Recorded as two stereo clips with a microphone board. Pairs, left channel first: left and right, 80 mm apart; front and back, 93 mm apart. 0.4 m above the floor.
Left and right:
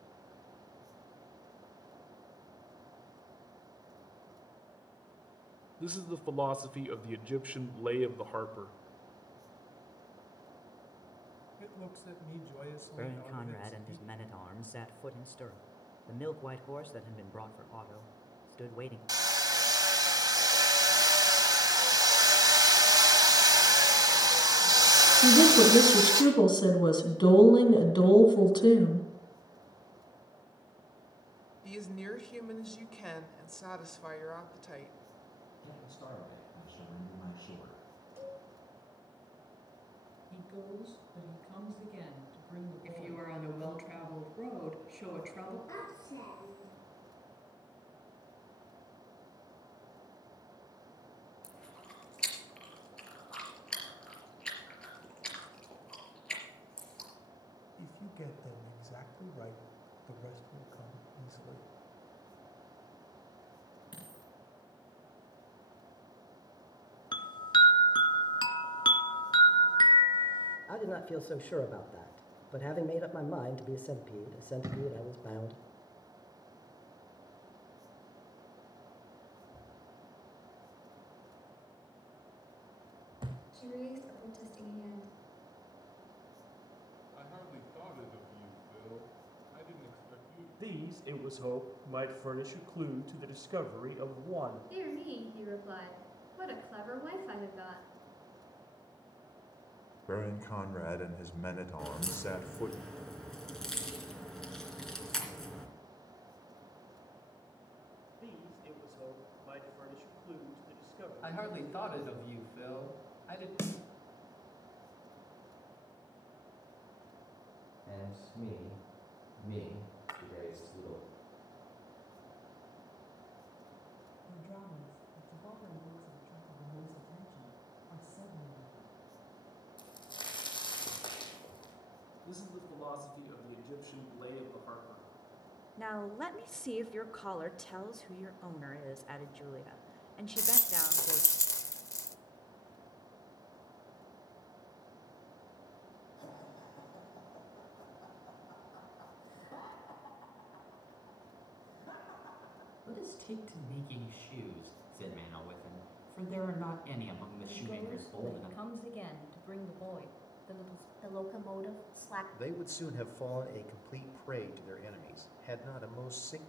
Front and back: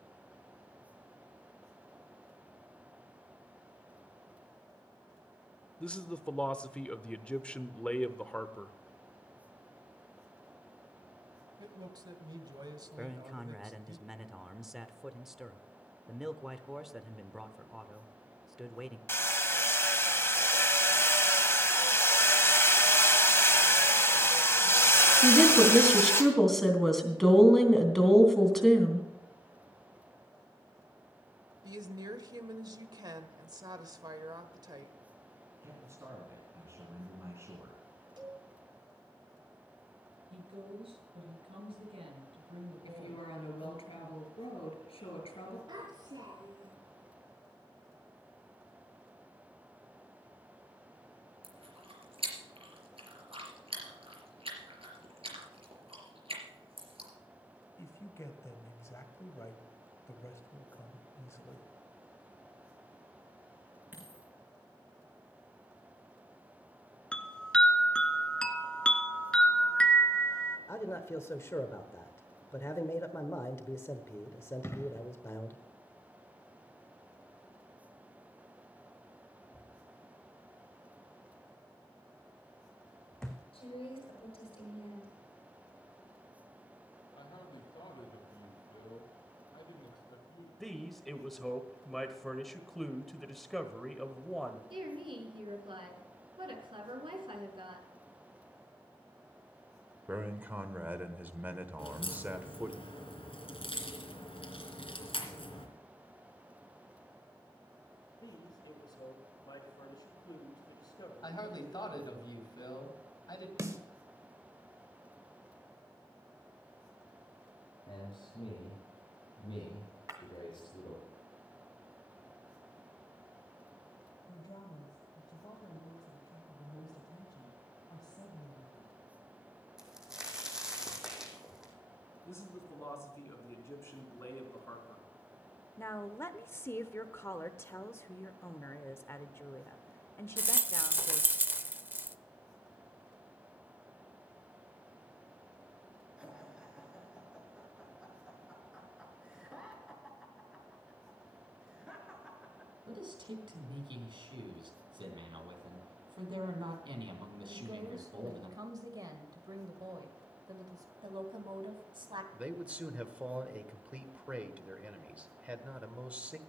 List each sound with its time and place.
5.8 s a man speaking: 55° right, 0.8 m
11.6 s a man speaking: 145° left, 1.9 m
13.0 s a man speaking: 100° left, 0.8 m
19.1 s hammering: 60° right, 2.5 m
25.2 s a woman speaking: 85° left, 3 m
31.6 s a woman speaking: 170° left, 1.4 m
35.6 s a man speaking: 120° left, 3.5 m
38.2 s a cowbell: 150° right, 3 m
40.3 s a woman speaking: 175° right, 8 m
42.8 s a woman speaking: straight ahead, 5.5 m
45.7 s a child speaking: 145° left, 5.5 m
51.4 s chewing: 170° left, 4 m
57.8 s a man speaking: 55° left, 1.8 m
63.9 s a dropped coin: 110° left, 5.5 m
67.1 s a chime: 80° left, 1.2 m
70.7 s a man speaking: 35° left, 1.1 m
74.6 s an explosion: 55° right, 1.3 m
79.5 s a thud: 85° right, 1.8 m
83.5 s a woman speaking: 15° left, 7.5 m
87.2 s a man speaking: 5° right, 2.5 m
90.6 s a man speaking: 90° right, 1.3 m
94.7 s a woman speaking: 155° right, 5 m
100.1 s a man speaking: 120° left, 1.3 m
101.8 s a crack: 5° left, 3.5 m
108.2 s a man speaking: 15° right, 2 m
111.2 s a man speaking: 35° left, 3 m
113.6 s a snare drum: 135° left, 1.4 m
117.9 s a man speaking: 35° left, 6.5 m
120.1 s breaking glass: 130° right, 1.9 m
124.3 s a woman speaking: 35° left, 2.5 m
129.8 s a crack: 95° left, 3 m
132.2 s a man speaking: 60° left, 3.5 m
135.8 s a woman speaking: 15° left, 0.9 m
140.4 s a rattle: 115° left, 0.6 m
146.2 s laughter: 100° left, 5.5 m
152.9 s a man speaking: 155° left, 4 m
157.5 s a woman speaking: 150° left, 1.8 m
161.0 s a woman speaking: 160° left, 2.5 m
162.3 s a man speaking: 115° left, 1.2 m